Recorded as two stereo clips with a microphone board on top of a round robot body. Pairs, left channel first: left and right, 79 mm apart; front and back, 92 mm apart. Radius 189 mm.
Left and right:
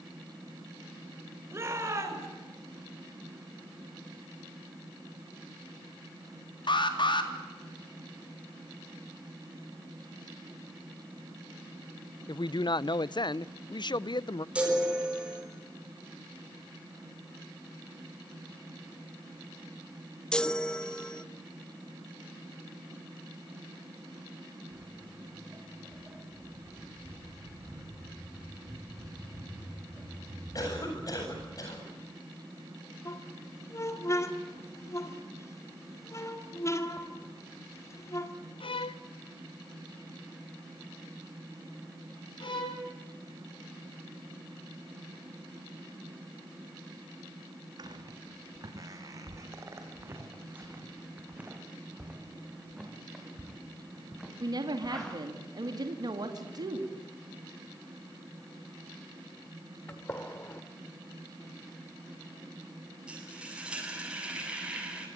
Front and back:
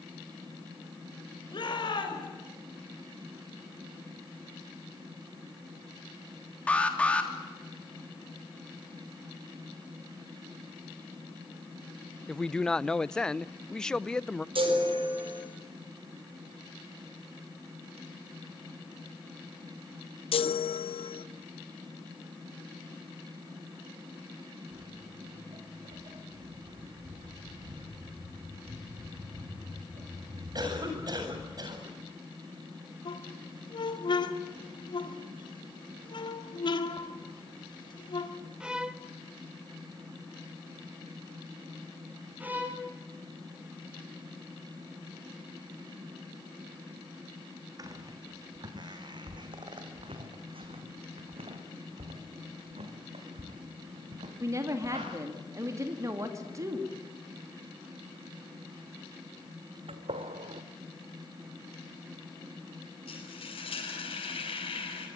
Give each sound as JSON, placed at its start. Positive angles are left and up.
{"t": 1.5, "sound": "a shout", "azimuth_deg": -35, "distance_m": 6.5}
{"t": 6.7, "sound": "an alarm", "azimuth_deg": 75, "distance_m": 3.5}
{"t": 12.3, "sound": "a man speaking", "azimuth_deg": 80, "distance_m": 0.6}
{"t": 14.6, "sound": "a chime", "azimuth_deg": -165, "distance_m": 4.5}
{"t": 20.3, "sound": "a chime", "azimuth_deg": 10, "distance_m": 0.7}
{"t": 24.7, "sound": "footsteps", "azimuth_deg": -170, "distance_m": 5.5}
{"t": 30.6, "sound": "a cough", "azimuth_deg": 135, "distance_m": 8.0}
{"t": 33.0, "sound": "a squeak", "azimuth_deg": 35, "distance_m": 2.0}
{"t": 38.6, "sound": "a violin", "azimuth_deg": 100, "distance_m": 0.6}
{"t": 42.4, "sound": "a violin", "azimuth_deg": 105, "distance_m": 4.0}
{"t": 47.8, "sound": "footsteps", "azimuth_deg": -130, "distance_m": 3.0}
{"t": 54.4, "sound": "a woman speaking", "azimuth_deg": -125, "distance_m": 2.5}
{"t": 59.9, "sound": "a gunshot", "azimuth_deg": 160, "distance_m": 1.2}
{"t": 63.1, "sound": "frying", "azimuth_deg": -10, "distance_m": 8.0}